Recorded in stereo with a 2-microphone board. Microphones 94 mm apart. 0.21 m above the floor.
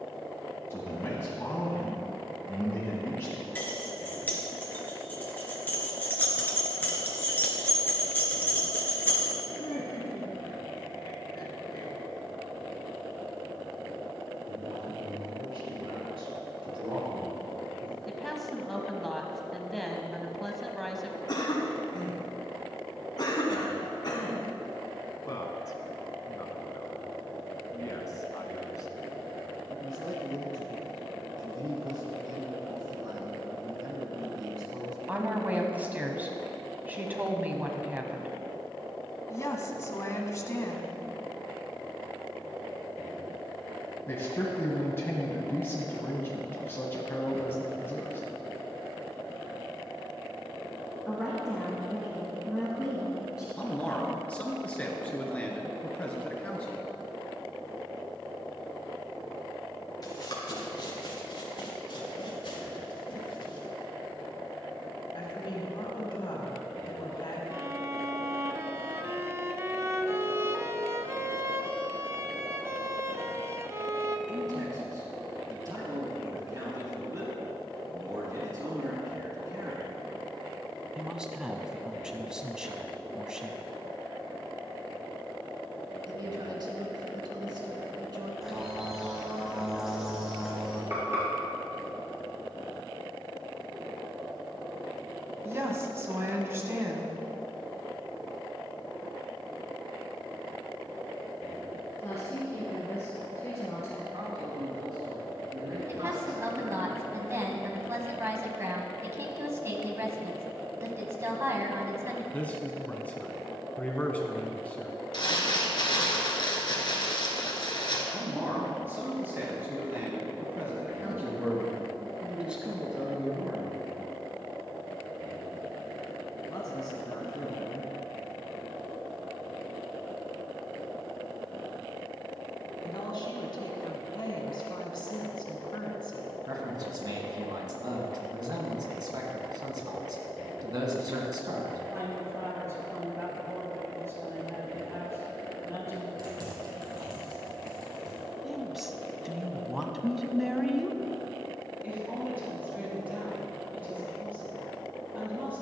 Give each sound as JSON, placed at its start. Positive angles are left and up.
{"t": 0.7, "sound": "a man speaking", "side_deg": 25, "distance_m": 1.9}
{"t": 3.5, "sound": "keys jangling", "side_deg": 20, "distance_m": 2.0}
{"t": 9.6, "sound": "laughter", "side_deg": 50, "distance_m": 2.0}
{"t": 14.5, "sound": "a man speaking", "side_deg": -70, "distance_m": 5.0}
{"t": 18.1, "sound": "a woman speaking", "side_deg": 0, "distance_m": 1.0}
{"t": 21.3, "sound": "a cough", "side_deg": 50, "distance_m": 2.0}
{"t": 25.3, "sound": "a man speaking", "side_deg": 40, "distance_m": 1.5}
{"t": 29.7, "sound": "a man speaking", "side_deg": -45, "distance_m": 1.9}
{"t": 35.1, "sound": "a woman speaking", "side_deg": -20, "distance_m": 1.3}
{"t": 39.3, "sound": "a woman speaking", "side_deg": 30, "distance_m": 1.3}
{"t": 44.1, "sound": "a man speaking", "side_deg": 25, "distance_m": 1.6}
{"t": 51.1, "sound": "a woman speaking", "side_deg": -10, "distance_m": 2.5}
{"t": 53.6, "sound": "a man speaking", "side_deg": 15, "distance_m": 2.5}
{"t": 60.0, "sound": "running footsteps", "side_deg": 40, "distance_m": 3.5}
{"t": 65.1, "sound": "a woman speaking", "side_deg": 55, "distance_m": 3.0}
{"t": 67.5, "sound": "a violin", "side_deg": -30, "distance_m": 0.7}
{"t": 74.3, "sound": "a man speaking", "side_deg": -40, "distance_m": 4.5}
{"t": 81.0, "sound": "a man speaking", "side_deg": -10, "distance_m": 1.2}
{"t": 86.1, "sound": "a woman speaking", "side_deg": -50, "distance_m": 2.5}
{"t": 88.4, "sound": "a bird", "side_deg": -5, "distance_m": 3.0}
{"t": 90.9, "sound": "frying", "side_deg": -30, "distance_m": 5.0}
{"t": 95.4, "sound": "a woman speaking", "side_deg": -30, "distance_m": 1.6}
{"t": 102.0, "sound": "a woman speaking", "side_deg": 30, "distance_m": 3.0}
{"t": 104.1, "sound": "a man speaking", "side_deg": -50, "distance_m": 2.5}
{"t": 105.9, "sound": "a woman speaking", "side_deg": -30, "distance_m": 1.6}
{"t": 112.3, "sound": "a man speaking", "side_deg": 15, "distance_m": 1.7}
{"t": 115.1, "sound": "crumpling", "side_deg": 55, "distance_m": 2.0}
{"t": 118.1, "sound": "a man speaking", "side_deg": -20, "distance_m": 3.0}
{"t": 121.0, "sound": "a man speaking", "side_deg": -10, "distance_m": 3.0}
{"t": 126.5, "sound": "a man speaking", "side_deg": 40, "distance_m": 1.6}
{"t": 132.8, "sound": "a woman speaking", "side_deg": 50, "distance_m": 1.9}
{"t": 136.5, "sound": "a man speaking", "side_deg": -45, "distance_m": 2.5}
{"t": 141.9, "sound": "a man speaking", "side_deg": -30, "distance_m": 4.5}
{"t": 146.2, "sound": "typing on a keyboard", "side_deg": -45, "distance_m": 2.5}
{"t": 148.4, "sound": "a woman speaking", "side_deg": -5, "distance_m": 1.1}
{"t": 151.8, "sound": "a woman speaking", "side_deg": -20, "distance_m": 5.0}